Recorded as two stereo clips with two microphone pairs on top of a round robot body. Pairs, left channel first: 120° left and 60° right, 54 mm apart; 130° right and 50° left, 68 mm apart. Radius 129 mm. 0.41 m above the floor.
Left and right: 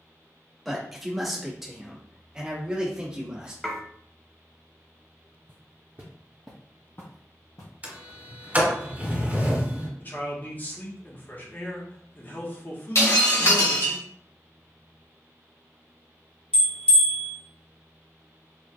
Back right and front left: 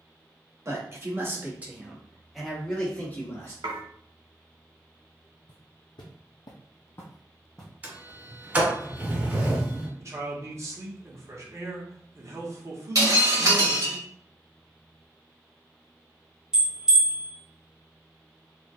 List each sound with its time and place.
0.7 s a man speaking: 30° left, 1.4 m; by 3.5 s 120° right, 1.4 m
3.6 s dishes clattering: 35° left, 1.1 m
5.5 s footsteps: 115° right, 1.3 m; by 8.6 s 125° left, 1.9 m
7.8 s a sliding door: 15° right, 1.8 m
10.0 s a man speaking: 80° left, 1.2 m
12.9 s breaking glass: 90° left, 1.8 m
16.5 s a bell: 135° left, 1.4 m